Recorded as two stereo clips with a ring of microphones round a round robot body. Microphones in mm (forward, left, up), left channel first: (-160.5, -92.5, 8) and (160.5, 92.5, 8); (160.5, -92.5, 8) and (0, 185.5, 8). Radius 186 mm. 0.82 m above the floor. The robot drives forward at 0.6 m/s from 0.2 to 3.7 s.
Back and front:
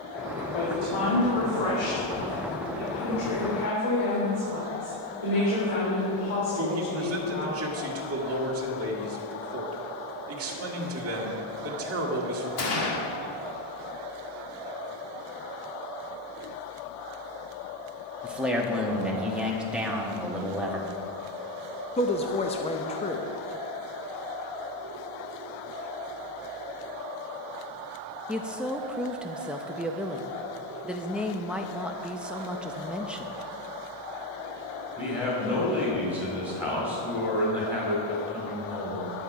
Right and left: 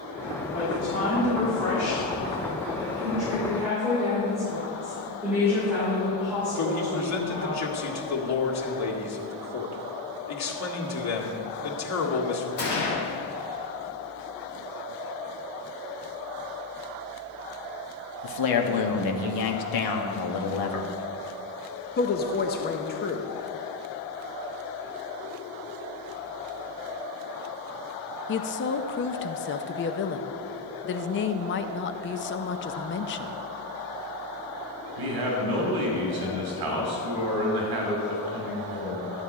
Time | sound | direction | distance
0.5 | a woman speaking | 125° right | 1.9 m
6.5 | a man speaking | 25° right | 1.8 m
12.6 | a gunshot | 120° right | 2 m
18.2 | a man speaking | 55° right | 1.1 m
22.0 | a woman speaking | 90° right | 0.7 m
28.3 | a woman speaking | 55° right | 0.5 m
35.0 | a man speaking | 135° left | 2 m